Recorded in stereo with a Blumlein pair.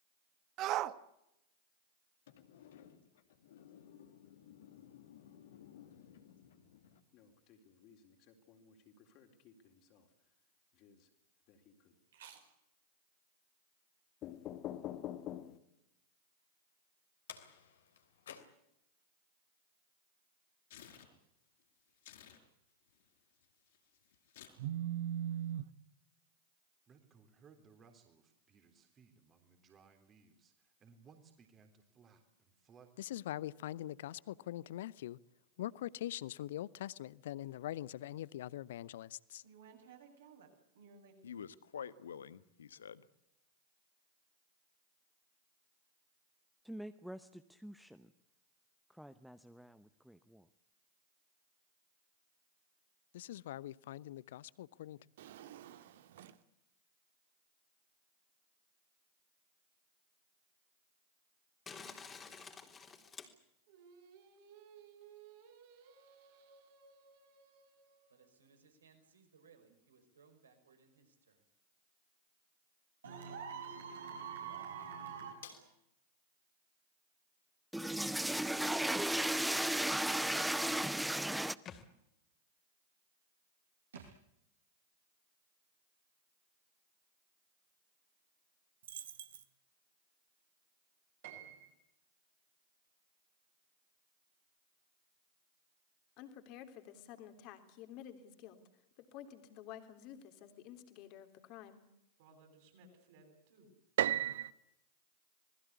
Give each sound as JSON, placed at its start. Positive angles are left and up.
{"t": 0.6, "sound": "a shout", "azimuth_deg": -35, "distance_m": 1.4}
{"t": 2.3, "sound": "a sliding door", "azimuth_deg": 60, "distance_m": 2.5}
{"t": 7.1, "sound": "a man speaking", "azimuth_deg": 40, "distance_m": 4.0}
{"t": 12.1, "sound": "chewing", "azimuth_deg": -60, "distance_m": 5.0}
{"t": 14.2, "sound": "knocking", "azimuth_deg": 35, "distance_m": 1.7}
{"t": 17.3, "sound": "a door slam", "azimuth_deg": 65, "distance_m": 3.0}
{"t": 20.7, "sound": "tearing paper", "azimuth_deg": 55, "distance_m": 5.0}
{"t": 24.6, "sound": "a phone buzzing", "azimuth_deg": -55, "distance_m": 0.9}
{"t": 26.9, "sound": "a man speaking", "azimuth_deg": -25, "distance_m": 3.5}
{"t": 33.0, "sound": "a man speaking", "azimuth_deg": 55, "distance_m": 0.7}
{"t": 39.4, "sound": "a woman speaking", "azimuth_deg": -65, "distance_m": 9.0}
{"t": 41.2, "sound": "a man speaking", "azimuth_deg": 65, "distance_m": 1.2}
{"t": 46.6, "sound": "a woman speaking", "azimuth_deg": 0, "distance_m": 1.0}
{"t": 53.1, "sound": "a man speaking", "azimuth_deg": 55, "distance_m": 0.7}
{"t": 55.2, "sound": "a drawer", "azimuth_deg": -55, "distance_m": 1.4}
{"t": 61.7, "sound": "crumpling", "azimuth_deg": 20, "distance_m": 3.5}
{"t": 63.7, "sound": "singing", "azimuth_deg": -55, "distance_m": 7.5}
{"t": 68.1, "sound": "a man speaking", "azimuth_deg": -70, "distance_m": 5.5}
{"t": 73.0, "sound": "a clap", "azimuth_deg": -70, "distance_m": 7.0}
{"t": 75.4, "sound": "a snare drum", "azimuth_deg": 60, "distance_m": 5.5}
{"t": 77.7, "sound": "a toilet flushing", "azimuth_deg": 0, "distance_m": 0.8}
{"t": 81.7, "sound": "a thud", "azimuth_deg": 30, "distance_m": 2.5}
{"t": 83.9, "sound": "a thud", "azimuth_deg": -65, "distance_m": 5.0}
{"t": 88.8, "sound": "a dropped coin", "azimuth_deg": -65, "distance_m": 2.0}
{"t": 91.2, "sound": "a piano", "azimuth_deg": -55, "distance_m": 7.5}
{"t": 96.2, "sound": "a woman speaking", "azimuth_deg": 40, "distance_m": 3.5}
{"t": 102.2, "sound": "a woman speaking", "azimuth_deg": -55, "distance_m": 9.0}
{"t": 104.0, "sound": "a piano", "azimuth_deg": -60, "distance_m": 0.9}